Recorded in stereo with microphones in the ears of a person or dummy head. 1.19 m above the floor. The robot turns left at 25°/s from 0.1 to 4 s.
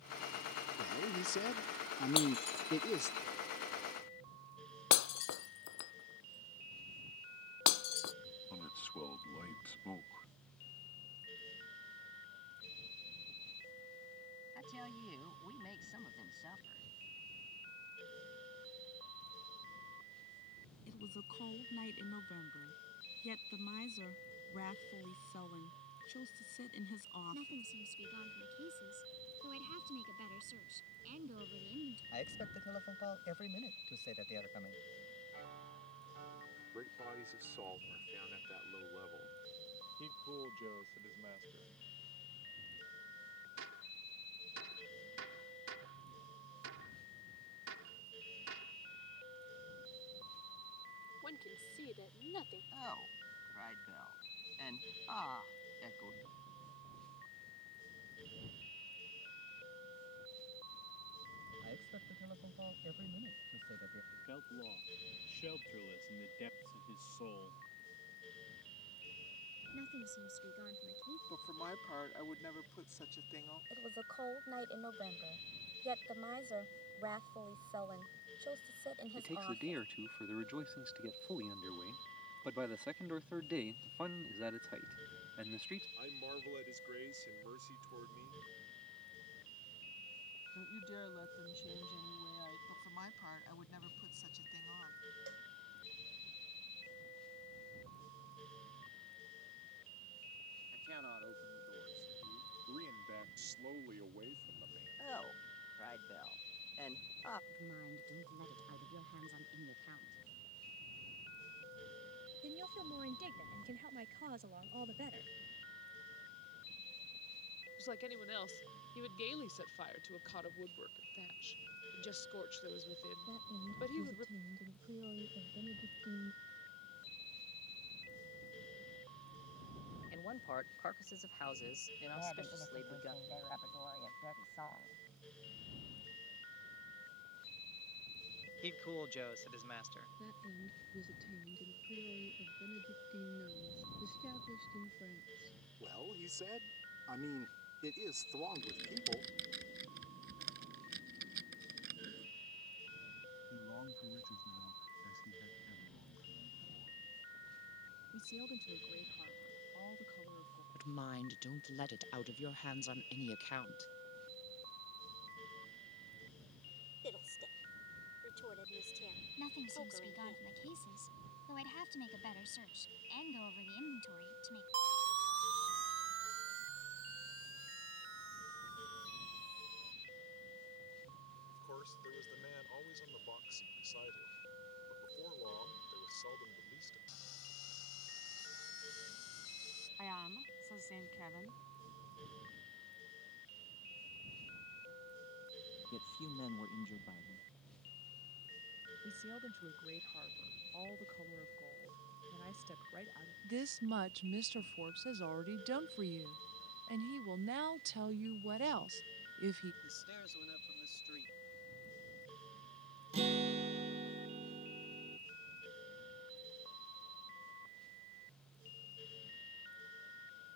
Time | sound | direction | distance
0.8 | a man speaking | 75° left | ?
2.2 | breaking glass | 25° left (ahead or behind) | ?
8.5 | a man speaking | 10° left (ahead or behind) | ?
14.6 | a woman speaking | centre (ahead or behind) | ?
20.9 | a woman speaking | 45° left (ahead or behind) | ?
27.3 | a woman speaking | 45° right (ahead or behind) | ?
32.1 | a man speaking | 40° left (ahead or behind) | ?
35.3 | a piano | 55° right (ahead or behind) | ?
36.7 | a man speaking | 10° right (ahead or behind) | ?
40.0 | a man speaking | 30° right (ahead or behind) | ?
43.6 | a gunshot | 75° right (ahead or behind) | ?
51.2 | a woman speaking | 30° left (ahead or behind) | ?
52.7 | a woman speaking | centre (ahead or behind) | ?
61.6 | a man speaking | 60° right (ahead or behind) | ?
64.1 | a man speaking | 45° left (ahead or behind) | ?
69.7 | a woman speaking | 55° right (ahead or behind) | ?
71.3 | a woman speaking | 15° left (ahead or behind) | ?
73.7 | a woman speaking | 20° right (ahead or behind) | ?
79.2 | a man speaking | 5° right (ahead or behind) | ?
86.0 | a man speaking | 55° right (ahead or behind) | ?
90.5 | a woman speaking | 25° left (ahead or behind) | ?
92.7 | a woman speaking | 90° left | ?
95.3 | a cowbell | 55° right (ahead or behind) | ?
100.7 | a man speaking | 50° right (ahead or behind) | ?
102.7 | a man speaking | 45° right (ahead or behind) | ?
105.0 | a woman speaking | 10° left (ahead or behind) | ?
107.5 | a woman speaking | 55° right (ahead or behind) | ?
112.4 | a woman speaking | 45° right (ahead or behind) | ?
117.8 | a woman speaking | 35° left (ahead or behind) | ?
123.3 | a woman speaking | 25° right (ahead or behind) | ?
130.1 | a man speaking | 45° left (ahead or behind) | ?
132.1 | a woman speaking | 10° left (ahead or behind) | ?
138.6 | a man speaking | 10° left (ahead or behind) | ?
140.2 | a woman speaking | 5° right (ahead or behind) | ?
145.8 | a man speaking | 15° right (ahead or behind) | ?
148.6 | typing on a keyboard | 50° right (ahead or behind) | ?
153.5 | a man speaking | 75° left (ahead or behind) | ?
158.1 | a woman speaking | 75° left (ahead or behind) | ?
160.7 | a woman speaking | 35° left (ahead or behind) | ?
167.0 | a woman speaking | 30° left (ahead or behind) | ?
169.4 | a woman speaking | 50° left (ahead or behind) | ?
174.7 | a siren | 55° right (ahead or behind) | ?
181.5 | a man speaking | 80° left | ?
187.1 | sawing | 85° left | ?
190.0 | a woman speaking | 10° right (ahead or behind) | ?
195.9 | a man speaking | 25° left (ahead or behind) | ?
199.0 | a woman speaking | 15° right (ahead or behind) | ?
203.4 | a woman speaking | 60° right (ahead or behind) | ?
209.8 | a man speaking | 85° left | ?
213.1 | a guitar | 35° right (ahead or behind) | ?